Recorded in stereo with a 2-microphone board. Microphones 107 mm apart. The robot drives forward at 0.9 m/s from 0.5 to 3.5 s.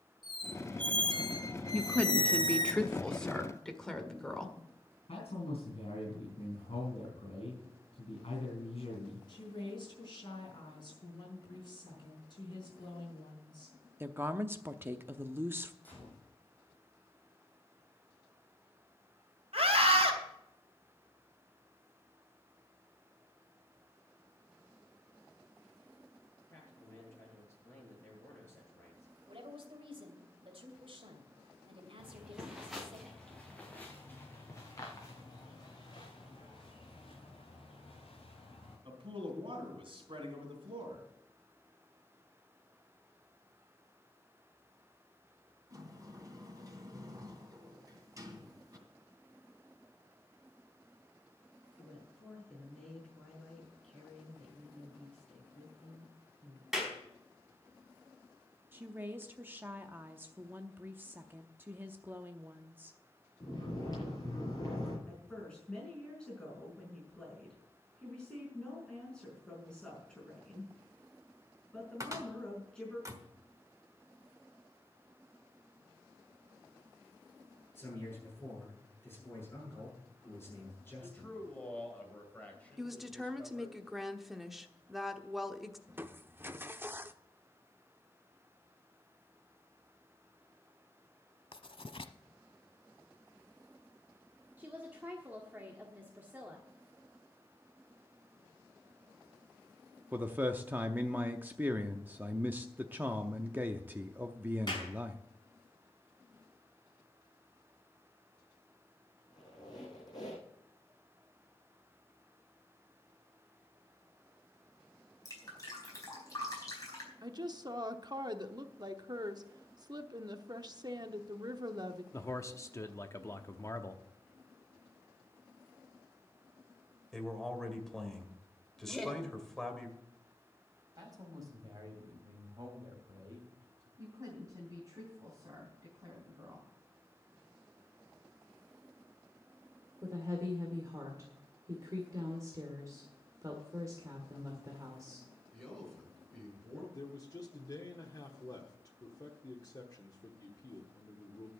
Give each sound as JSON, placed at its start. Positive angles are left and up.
{"t": 0.2, "sound": "a squeak", "side_deg": -50, "distance_m": 2.0}
{"t": 1.7, "sound": "a woman speaking", "side_deg": 15, "distance_m": 0.7}
{"t": 5.1, "sound": "a man speaking", "side_deg": 70, "distance_m": 4.5}
{"t": 9.3, "sound": "a woman speaking", "side_deg": 45, "distance_m": 5.5}
{"t": 14.0, "sound": "a woman speaking", "side_deg": -20, "distance_m": 0.7}
{"t": 15.8, "sound": "a gunshot", "side_deg": 15, "distance_m": 4.0}
{"t": 19.5, "sound": "a scream", "side_deg": -75, "distance_m": 3.0}
{"t": 26.5, "sound": "a man speaking", "side_deg": 25, "distance_m": 8.0}
{"t": 29.3, "sound": "a woman speaking", "side_deg": -60, "distance_m": 2.5}
{"t": 32.0, "sound": "footsteps", "side_deg": -15, "distance_m": 3.5}
{"t": 38.9, "sound": "a man speaking", "side_deg": -55, "distance_m": 4.0}
{"t": 45.7, "sound": "a sliding door", "side_deg": -35, "distance_m": 2.0}
{"t": 51.8, "sound": "a woman speaking", "side_deg": 15, "distance_m": 6.5}
{"t": 56.7, "sound": "a clap", "side_deg": 0, "distance_m": 5.0}
{"t": 58.7, "sound": "a woman speaking", "side_deg": -20, "distance_m": 0.7}
{"t": 63.4, "sound": "snoring", "side_deg": 35, "distance_m": 5.5}
{"t": 65.1, "sound": "a woman speaking", "side_deg": 10, "distance_m": 5.5}
{"t": 72.0, "sound": "a cupboard door", "side_deg": -30, "distance_m": 1.3}
{"t": 77.8, "sound": "a man speaking", "side_deg": 20, "distance_m": 8.0}
{"t": 81.0, "sound": "a man speaking", "side_deg": 15, "distance_m": 3.0}
{"t": 82.8, "sound": "a woman speaking", "side_deg": 0, "distance_m": 1.1}
{"t": 85.9, "sound": "crushing", "side_deg": -20, "distance_m": 0.6}
{"t": 91.5, "sound": "writing", "side_deg": 60, "distance_m": 0.8}
{"t": 94.6, "sound": "a woman speaking", "side_deg": -20, "distance_m": 1.4}
{"t": 100.1, "sound": "a man speaking", "side_deg": -15, "distance_m": 0.6}
{"t": 104.7, "sound": "a clap", "side_deg": 45, "distance_m": 5.0}
{"t": 109.3, "sound": "a squeak", "side_deg": 40, "distance_m": 5.5}
{"t": 115.2, "sound": "dripping", "side_deg": 35, "distance_m": 4.5}
{"t": 117.2, "sound": "a woman speaking", "side_deg": -40, "distance_m": 0.9}
{"t": 122.1, "sound": "a man speaking", "side_deg": 30, "distance_m": 0.9}
{"t": 127.1, "sound": "a man speaking", "side_deg": 5, "distance_m": 2.0}
{"t": 128.9, "sound": "laughter", "side_deg": 5, "distance_m": 1.9}
{"t": 131.0, "sound": "a man speaking", "side_deg": -35, "distance_m": 4.0}
{"t": 134.0, "sound": "a woman speaking", "side_deg": -30, "distance_m": 3.5}
{"t": 140.0, "sound": "a woman speaking", "side_deg": -30, "distance_m": 1.9}
{"t": 145.5, "sound": "a man speaking", "side_deg": 5, "distance_m": 6.0}
{"t": 146.9, "sound": "a man speaking", "side_deg": 35, "distance_m": 1.2}